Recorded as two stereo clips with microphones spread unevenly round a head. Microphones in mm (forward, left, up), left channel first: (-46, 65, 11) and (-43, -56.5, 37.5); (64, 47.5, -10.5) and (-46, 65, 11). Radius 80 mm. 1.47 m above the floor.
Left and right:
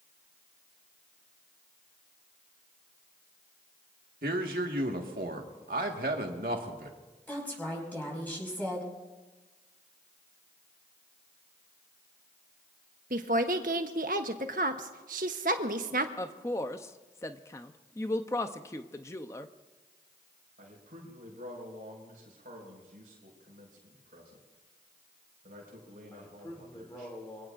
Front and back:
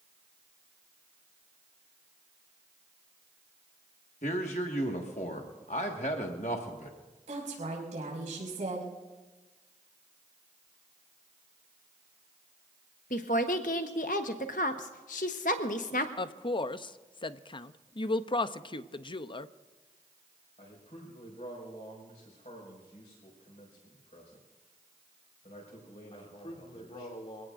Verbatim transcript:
Here's your uniform. I've had enough of it. That's right, Daddy, she said. Before they gained the edge of the copse, she suddenly snapped. Of course, said the Count. You will prosecute the jeweler. I had prudently brought along Missus Harling's useful commencement present. And I took Lena I prudently brought along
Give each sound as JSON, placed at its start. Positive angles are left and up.
{"t": 4.2, "sound": "a man speaking", "azimuth_deg": -60, "distance_m": 1.7}
{"t": 7.3, "sound": "a woman speaking", "azimuth_deg": 165, "distance_m": 5.5}
{"t": 13.1, "sound": "a woman speaking", "azimuth_deg": -50, "distance_m": 1.0}
{"t": 16.2, "sound": "a woman speaking", "azimuth_deg": 30, "distance_m": 0.6}
{"t": 20.6, "sound": "a man speaking", "azimuth_deg": -55, "distance_m": 5.5}
{"t": 26.1, "sound": "a man speaking", "azimuth_deg": 20, "distance_m": 2.5}